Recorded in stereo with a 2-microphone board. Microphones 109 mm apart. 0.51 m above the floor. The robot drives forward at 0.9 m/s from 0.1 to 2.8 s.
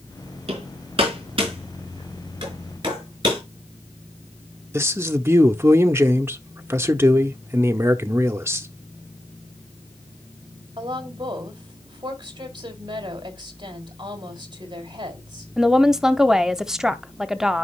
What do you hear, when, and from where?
0.5 s hammering: 65° right (ahead or behind), 4.5 m; by 3.4 s 45° right (ahead or behind), 5.5 m
4.7 s a man speaking: 20° right (ahead or behind), 0.7 m
10.8 s a woman speaking: 45° right (ahead or behind), 2.5 m
15.6 s a woman speaking: 5° right (ahead or behind), 0.7 m